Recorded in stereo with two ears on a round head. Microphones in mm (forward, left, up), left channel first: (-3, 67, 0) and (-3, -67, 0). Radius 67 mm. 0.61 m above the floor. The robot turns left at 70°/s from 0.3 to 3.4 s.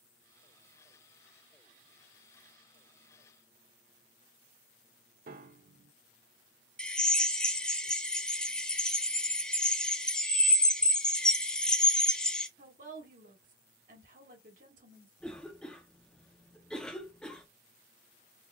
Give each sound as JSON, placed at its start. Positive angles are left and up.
{"t": 5.3, "sound": "a piano", "side_deg": -60, "distance_m": 0.6}
{"t": 6.8, "sound": "a drill", "side_deg": 5, "distance_m": 0.6}
{"t": 12.6, "sound": "a woman speaking", "side_deg": -55, "distance_m": 1.8}
{"t": 15.2, "sound": "a cough", "side_deg": 5, "distance_m": 0.5}